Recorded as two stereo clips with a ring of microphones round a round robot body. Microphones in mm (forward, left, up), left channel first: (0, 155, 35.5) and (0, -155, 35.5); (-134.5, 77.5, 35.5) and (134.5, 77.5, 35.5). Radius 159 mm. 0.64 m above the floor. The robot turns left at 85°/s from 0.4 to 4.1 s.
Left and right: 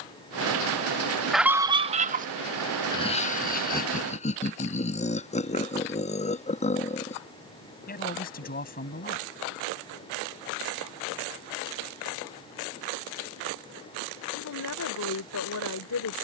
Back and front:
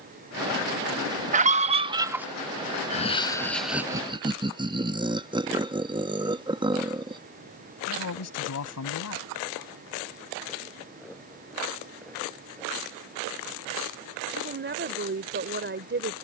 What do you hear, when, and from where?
1.3 s a scream: straight ahead; by 2.3 s 80° right
2.9 s laughter: 155° left; by 7.2 s 50° left
7.9 s a man speaking: 155° left
14.3 s a woman speaking: 50° left